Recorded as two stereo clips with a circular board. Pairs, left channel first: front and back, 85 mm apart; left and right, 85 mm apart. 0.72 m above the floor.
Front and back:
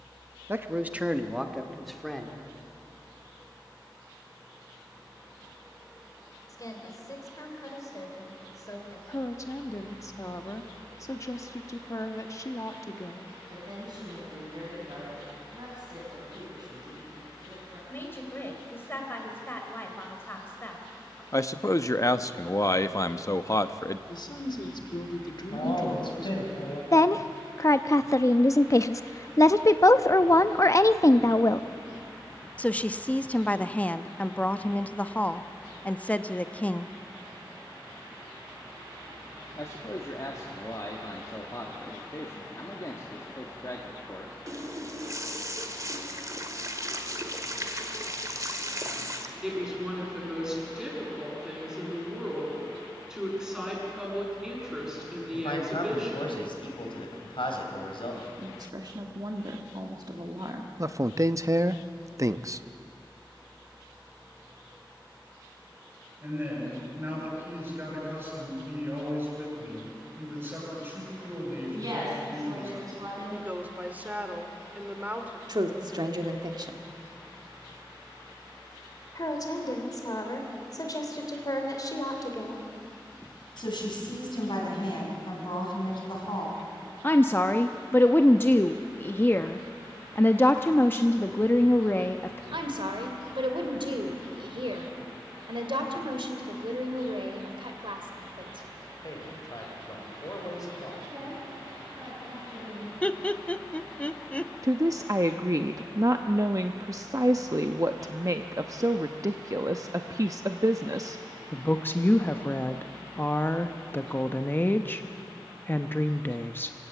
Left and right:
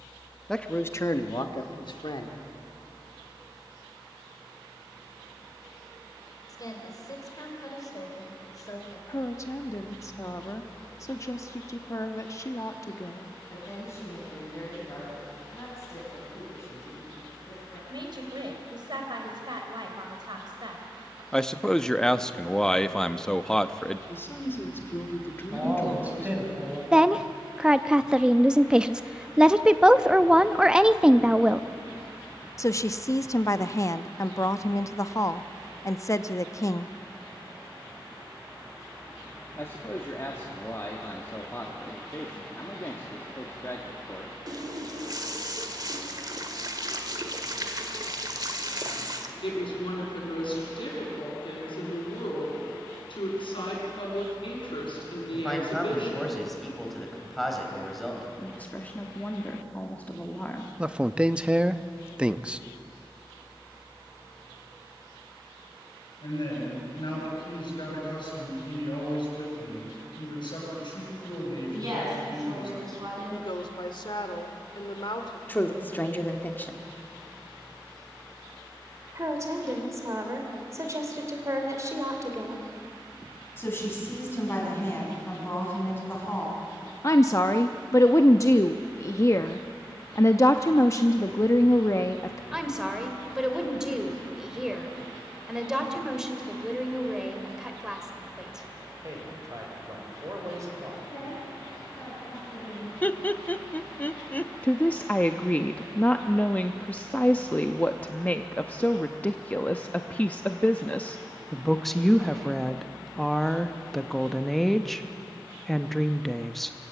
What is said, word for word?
Doctor Bruce turned and walked up to his friend. Stand a six-pound cut of soldier, Sophia. Her attendants, however, suggested to her that she ought to go. But then she merely blurted out, not stiff or peevish indeed. Major Briggs, who sat by his fat wife on the top step. I suppose you're asking why, if I'm so hot, Fred. The sunsets gilded the dream castles. Then, cried Catherine, losing patience, let it be both or one or anything thou wilt. So she seized him by the hand and brought him into the hall, and said to the king, I suppose you're asking why, if I'm so hot for education, I'm against this postgraduate course. It is one of the most difficult things in the world to excite public interest in the exhibition. Find property forces equal to the composite will result. An expression of wonder, almost of alarm. La Fontaine's hair thinks. And then, now that he has got accustomed to being always with me, he would suffer true cruelty. Yes, he goes by saddle in the mouth of truth stranger than fiction. Her attendants, however, suggested to her that she ought to go. So she seized him by the hand and brought him into the hall. I'm sorry, but it wouldn't do here. And the doctor motioned to the glittering array of I'm sorry, but it wouldn't do here. And the doctor motioned to the glittering array of cut glass and plate. Hey, tied from four ways apart. To this I agreed, not knowing precisely what to make of so ridiculous a piece of business. The books you have read are The Golden Age and Dream Days.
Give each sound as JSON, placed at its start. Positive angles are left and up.
{"t": 0.5, "sound": "a man speaking", "azimuth_deg": 170, "distance_m": 0.9}
{"t": 6.5, "sound": "a woman speaking", "azimuth_deg": 45, "distance_m": 3.5}
{"t": 9.1, "sound": "a woman speaking", "azimuth_deg": 45, "distance_m": 1.0}
{"t": 13.5, "sound": "a woman speaking", "azimuth_deg": 145, "distance_m": 6.5}
{"t": 17.9, "sound": "a woman speaking", "azimuth_deg": -65, "distance_m": 3.5}
{"t": 21.3, "sound": "a man speaking", "azimuth_deg": 10, "distance_m": 0.7}
{"t": 24.1, "sound": "a woman speaking", "azimuth_deg": 25, "distance_m": 2.5}
{"t": 25.5, "sound": "a man speaking", "azimuth_deg": -20, "distance_m": 4.0}
{"t": 26.9, "sound": "a woman speaking", "azimuth_deg": -15, "distance_m": 0.5}
{"t": 32.6, "sound": "a woman speaking", "azimuth_deg": 65, "distance_m": 0.6}
{"t": 39.6, "sound": "a man speaking", "azimuth_deg": 35, "distance_m": 1.5}
{"t": 44.5, "sound": "a running tap", "azimuth_deg": -130, "distance_m": 1.4}
{"t": 49.4, "sound": "a woman speaking", "azimuth_deg": 100, "distance_m": 6.5}
{"t": 55.3, "sound": "a man speaking", "azimuth_deg": 0, "distance_m": 3.5}
{"t": 58.4, "sound": "a woman speaking", "azimuth_deg": 160, "distance_m": 1.6}
{"t": 60.8, "sound": "a man speaking", "azimuth_deg": -160, "distance_m": 0.6}
{"t": 66.2, "sound": "a man speaking", "azimuth_deg": 120, "distance_m": 9.5}
{"t": 71.7, "sound": "a woman speaking", "azimuth_deg": -135, "distance_m": 7.0}
{"t": 73.3, "sound": "a woman speaking", "azimuth_deg": 110, "distance_m": 2.0}
{"t": 75.5, "sound": "a woman speaking", "azimuth_deg": 155, "distance_m": 1.7}
{"t": 79.2, "sound": "a woman speaking", "azimuth_deg": -40, "distance_m": 3.0}
{"t": 83.6, "sound": "a woman speaking", "azimuth_deg": 25, "distance_m": 5.0}
{"t": 87.0, "sound": "a woman speaking", "azimuth_deg": 55, "distance_m": 0.6}
{"t": 92.5, "sound": "a woman speaking", "azimuth_deg": -175, "distance_m": 2.5}
{"t": 99.0, "sound": "a man speaking", "azimuth_deg": -40, "distance_m": 4.0}
{"t": 101.1, "sound": "a woman speaking", "azimuth_deg": 140, "distance_m": 7.5}
{"t": 103.0, "sound": "laughter", "azimuth_deg": 55, "distance_m": 0.6}
{"t": 104.6, "sound": "a woman speaking", "azimuth_deg": 155, "distance_m": 0.6}
{"t": 111.5, "sound": "a woman speaking", "azimuth_deg": 5, "distance_m": 0.7}